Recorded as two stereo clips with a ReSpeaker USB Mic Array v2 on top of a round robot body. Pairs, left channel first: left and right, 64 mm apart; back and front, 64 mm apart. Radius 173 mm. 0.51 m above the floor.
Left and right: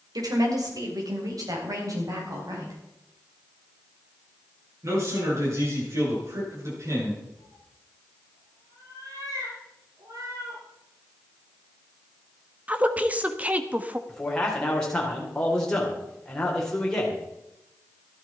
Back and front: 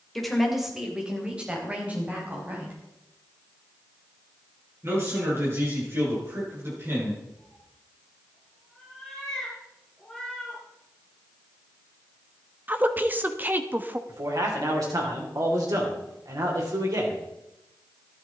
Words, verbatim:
Your tremendous speed, we can reach that range and back all right. No sooner did Zizi feel the prick of the pin Have a piece of cake before... Before half an hour's time, all was done, and out they flew again.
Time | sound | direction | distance
0.1 | a woman speaking | 95° right | 3 m
4.8 | a man speaking | 50° right | 8 m
7.4 | a cat meowing | 90° right | 7.5 m
12.7 | a woman speaking | 40° right | 1.4 m
14.1 | a man speaking | 10° left | 3 m